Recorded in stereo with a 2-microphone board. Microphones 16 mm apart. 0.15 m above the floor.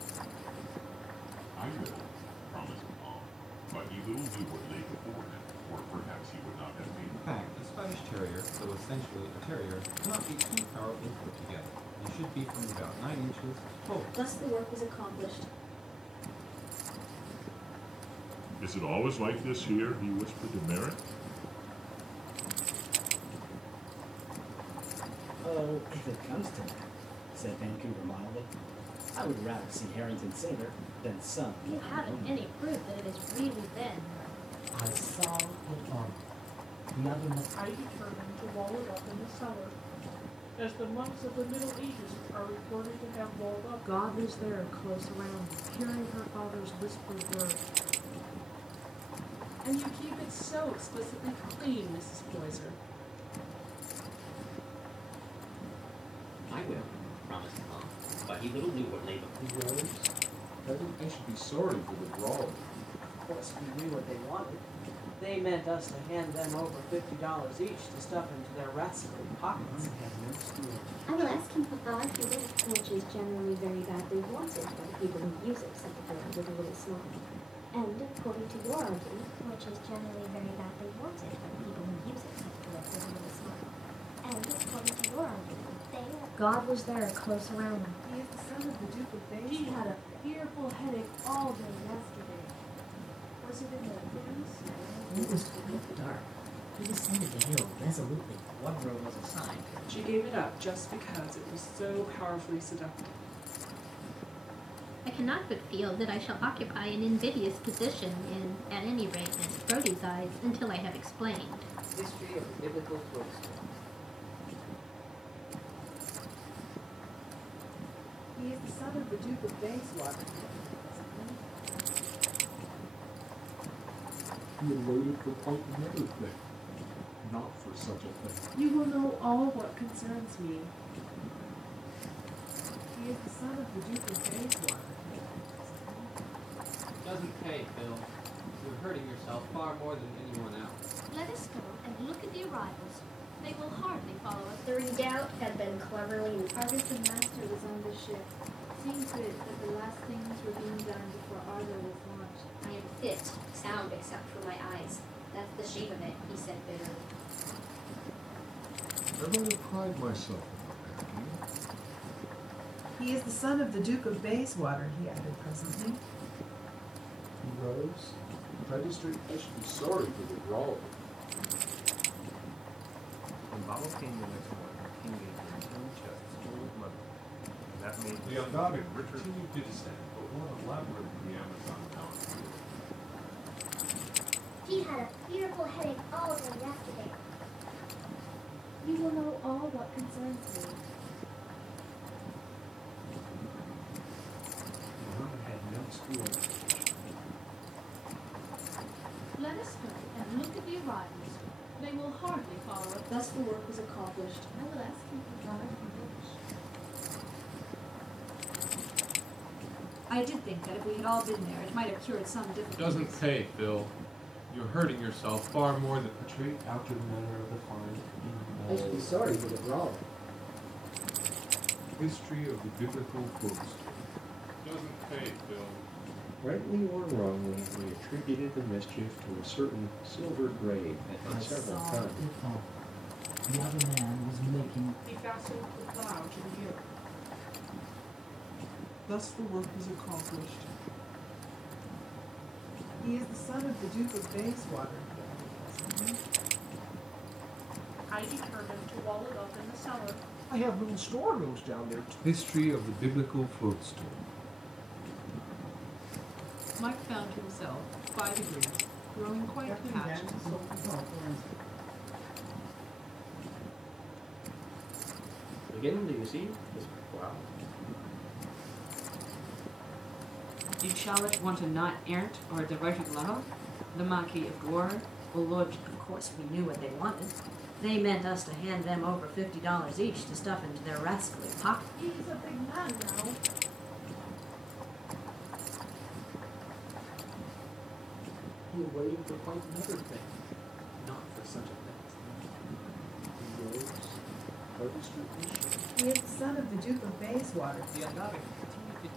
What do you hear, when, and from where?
1.6 s a man speaking: 65° left (ahead or behind), 5 m
7.3 s a man speaking: 15° left (ahead or behind), 1.2 m
14.2 s a woman speaking: 55° left (ahead or behind), 2.5 m
18.6 s a man speaking: 15° right (ahead or behind), 1.2 m
25.4 s a man speaking: 35° left (ahead or behind), 3 m
31.6 s a woman speaking: 5° left (ahead or behind), 1.3 m
34.7 s a man speaking: 30° left (ahead or behind), 5 m
37.5 s a woman speaking: 45° left (ahead or behind), 4 m
43.9 s a woman speaking: 15° left (ahead or behind), 1.8 m
49.6 s a woman speaking: 50° left (ahead or behind), 2.5 m
56.5 s a man speaking: 65° left (ahead or behind), 3 m
59.4 s a man speaking: 60° left (ahead or behind), 3.5 m
61.0 s a man speaking: 40° left (ahead or behind), 2.5 m
63.0 s a woman speaking: 30° left (ahead or behind), 4 m
69.5 s a man speaking: 5° left (ahead or behind), 2 m
71.1 s a woman speaking: 50° left (ahead or behind), 2 m
72.7 s a woman speaking: 30° left (ahead or behind), 5 m
79.4 s a woman speaking: 20° left (ahead or behind), 1.4 m
86.4 s a woman speaking: 30° left (ahead or behind), 1.5 m
88.1 s a woman speaking: 20° left (ahead or behind), 2.5 m
89.5 s a woman speaking: 45° left (ahead or behind), 4 m
93.4 s a woman speaking: 50° left (ahead or behind), 2 m
95.1 s a man speaking: 10° right (ahead or behind), 2 m
98.6 s a man speaking: 20° right (ahead or behind), 2 m
99.9 s a woman speaking: 45° left (ahead or behind), 2.5 m
105.0 s a woman speaking: 40° right (ahead or behind), 1.4 m
112.0 s a man speaking: 65° left (ahead or behind), 4.5 m
118.4 s a woman speaking: 40° left (ahead or behind), 4.5 m
124.6 s a man speaking: 30° left (ahead or behind), 4.5 m
128.6 s a woman speaking: 50° right (ahead or behind), 1.7 m
132.9 s a woman speaking: 25° left (ahead or behind), 1.4 m
136.9 s a man speaking: 60° left (ahead or behind), 4 m
141.1 s a woman speaking: 15° left (ahead or behind), 1.1 m
144.7 s a woman speaking: 15° left (ahead or behind), 3 m
146.6 s a woman speaking: 55° left (ahead or behind), 2.5 m
152.6 s a woman speaking: 25° left (ahead or behind), 3 m
159.2 s a man speaking: 15° right (ahead or behind), 1.2 m
163.0 s a woman speaking: 25° left (ahead or behind), 1.9 m
167.4 s a man speaking: 65° left (ahead or behind), 4.5 m
169.3 s a man speaking: 70° left (ahead or behind), 3 m
173.5 s a man speaking: centre (ahead or behind), 1.3 m
178.2 s a man speaking: 65° left (ahead or behind), 4 m
184.7 s a woman speaking: 55° left (ahead or behind), 3 m
188.8 s a woman speaking: 60° left (ahead or behind), 3 m
195.0 s a man speaking: 60° left (ahead or behind), 3.5 m
199.4 s a woman speaking: 50° left (ahead or behind), 4 m
203.1 s a woman speaking: 60° left (ahead or behind), 3 m
204.6 s a woman speaking: 55° right (ahead or behind), 2.5 m
210.1 s a woman speaking: 30° left (ahead or behind), 1.7 m
212.7 s a man speaking: 10° left (ahead or behind), 1.7 m
216.2 s a man speaking: 65° left (ahead or behind), 5 m
218.7 s a man speaking: 50° left (ahead or behind), 3.5 m
222.0 s a man speaking: 15° left (ahead or behind), 2 m
224.5 s a man speaking: 60° left (ahead or behind), 4 m
226.4 s a man speaking: 30° left (ahead or behind), 3 m
231.2 s a man speaking: 65° left (ahead or behind), 4 m
235.1 s a woman speaking: 50° left (ahead or behind), 3 m
239.1 s a woman speaking: 15° left (ahead or behind), 1.6 m
243.0 s a woman speaking: 25° left (ahead or behind), 3.5 m
248.1 s a woman speaking: 5° right (ahead or behind), 1.5 m
250.5 s a man speaking: 30° right (ahead or behind), 1.2 m
252.2 s a man speaking: centre (ahead or behind), 1.4 m
256.8 s a woman speaking: 30° left (ahead or behind), 1.3 m
259.6 s a man speaking: 25° left (ahead or behind), 4 m
265.7 s a man speaking: 5° right (ahead or behind), 1.8 m
270.8 s a woman speaking: 25° left (ahead or behind), 1.6 m
275.9 s a woman speaking: 35° left (ahead or behind), 1.8 m
282.0 s a woman speaking: 45° left (ahead or behind), 3.5 m
288.7 s a man speaking: 30° left (ahead or behind), 2 m
293.4 s a man speaking: 45° left (ahead or behind), 4 m
296.0 s a woman speaking: 45° left (ahead or behind), 3 m
297.9 s a man speaking: 5° left (ahead or behind), 1.8 m